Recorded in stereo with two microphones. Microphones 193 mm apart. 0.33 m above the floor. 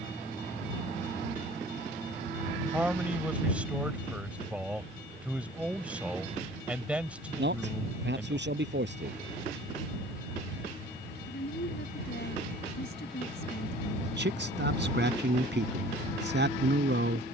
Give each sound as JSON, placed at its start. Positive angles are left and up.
{"t": 2.7, "sound": "a man speaking", "side_deg": -5}
{"t": 7.4, "sound": "a man speaking", "side_deg": -65}
{"t": 11.3, "sound": "a woman speaking", "side_deg": 65}
{"t": 14.0, "sound": "a man speaking", "side_deg": -65}